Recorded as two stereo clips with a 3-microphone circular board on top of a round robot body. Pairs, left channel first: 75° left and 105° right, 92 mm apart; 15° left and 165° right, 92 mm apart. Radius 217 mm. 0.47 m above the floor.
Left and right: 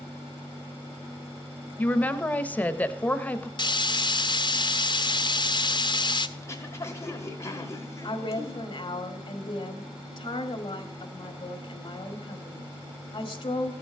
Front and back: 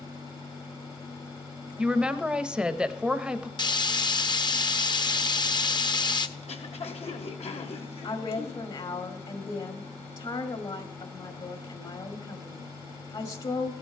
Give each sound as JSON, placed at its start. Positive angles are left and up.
{"t": 1.8, "sound": "a woman speaking", "azimuth_deg": 125, "distance_m": 1.2}
{"t": 3.6, "sound": "frying", "azimuth_deg": 50, "distance_m": 1.0}
{"t": 6.4, "sound": "throat clearing", "azimuth_deg": 15, "distance_m": 1.7}
{"t": 8.0, "sound": "a woman speaking", "azimuth_deg": 40, "distance_m": 1.9}